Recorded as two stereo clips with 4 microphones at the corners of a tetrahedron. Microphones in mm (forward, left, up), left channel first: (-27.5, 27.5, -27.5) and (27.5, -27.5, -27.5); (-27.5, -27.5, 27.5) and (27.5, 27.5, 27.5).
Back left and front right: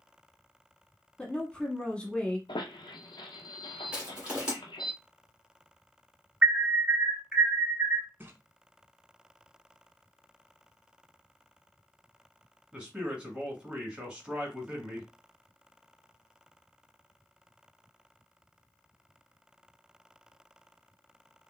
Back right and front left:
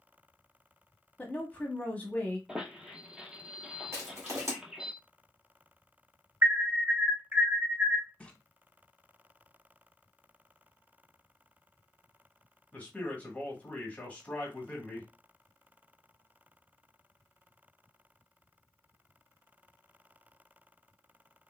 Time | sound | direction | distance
1.2 | a woman speaking | 175° right | 1.1 m
2.5 | a squeak | 125° left | 0.6 m
3.9 | crushing | 25° left | 1.9 m
6.4 | an alarm | 25° left | 2 m
8.2 | a splash | 70° right | 0.7 m
12.7 | a man speaking | 100° right | 1.4 m